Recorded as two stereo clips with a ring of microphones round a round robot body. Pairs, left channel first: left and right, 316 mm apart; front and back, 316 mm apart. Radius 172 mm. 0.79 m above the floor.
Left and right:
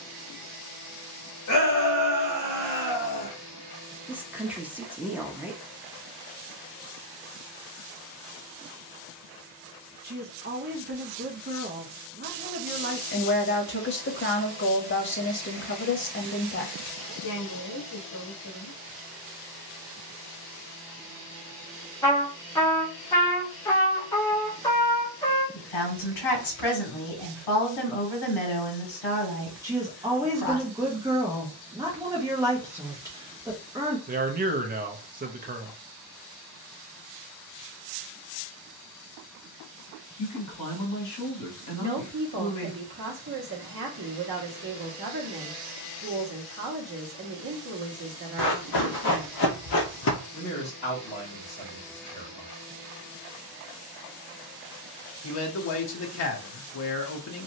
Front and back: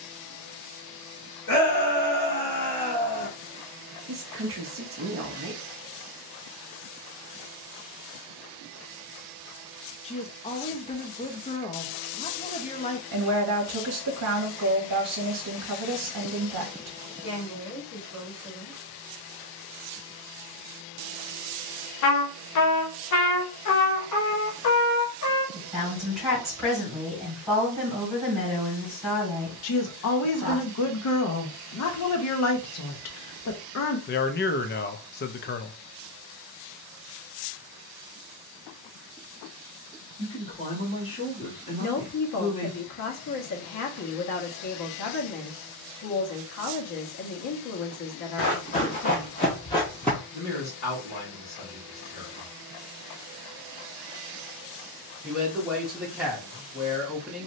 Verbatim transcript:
Uh, this country suits me all right. She has always been a good girl, not one of your life. And where thou tookest the crown of gold, thou sinnest in covetous and in theft. January is going to me. We found some tracks presently and followed them over the meadow in the starlight. She has always been a good girl, not one of your life sort, but earned. They are nearer now, said the colonel. You can climb on my shoulders. And no people moving. Can be prosperous and happy without a stable government, schools and colleges, and the influences that are important. The mirror's outline in the sunlight was terrifying. He led the way to the cabin, where, opening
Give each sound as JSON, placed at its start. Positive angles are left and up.
{"t": 1.5, "sound": "a shout", "azimuth_deg": 55, "distance_m": 1.8}
{"t": 4.1, "sound": "a woman speaking", "azimuth_deg": -170, "distance_m": 0.6}
{"t": 10.0, "sound": "a woman speaking", "azimuth_deg": -55, "distance_m": 0.7}
{"t": 13.1, "sound": "a woman speaking", "azimuth_deg": 140, "distance_m": 0.8}
{"t": 17.2, "sound": "a woman speaking", "azimuth_deg": 40, "distance_m": 1.9}
{"t": 22.0, "sound": "a trumpet", "azimuth_deg": 10, "distance_m": 0.8}
{"t": 25.6, "sound": "a woman speaking", "azimuth_deg": 90, "distance_m": 1.8}
{"t": 29.6, "sound": "a woman speaking", "azimuth_deg": -10, "distance_m": 0.8}
{"t": 34.1, "sound": "a man speaking", "azimuth_deg": -40, "distance_m": 0.5}
{"t": 40.2, "sound": "a man speaking", "azimuth_deg": 75, "distance_m": 1.9}
{"t": 41.8, "sound": "a woman speaking", "azimuth_deg": -35, "distance_m": 1.1}
{"t": 48.4, "sound": "running footsteps", "azimuth_deg": 60, "distance_m": 1.6}
{"t": 50.3, "sound": "a man speaking", "azimuth_deg": 20, "distance_m": 1.6}
{"t": 55.2, "sound": "a man speaking", "azimuth_deg": 95, "distance_m": 0.8}